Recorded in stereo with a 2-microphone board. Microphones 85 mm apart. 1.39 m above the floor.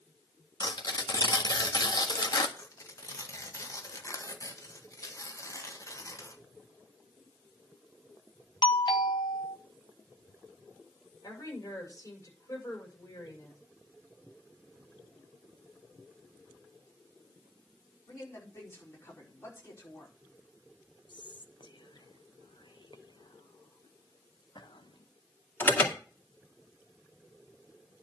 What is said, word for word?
Every nerve seemed to quiver with weariness. Bring in them things from the cupboard. Let's get to work.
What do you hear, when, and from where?
0.6 s tearing paper: 50° left (ahead or behind), 1.5 m
2.6 s tearing paper: 40° left (ahead or behind), 1.4 m
8.6 s a doorbell: 60° left (ahead or behind), 1.1 m
11.2 s a woman speaking: 40° left (ahead or behind), 6 m
18.1 s a woman speaking: 30° left (ahead or behind), 4.5 m
21.1 s whispering: 65° left (ahead or behind), 1.1 m
25.6 s an alarm: 25° left (ahead or behind), 2.5 m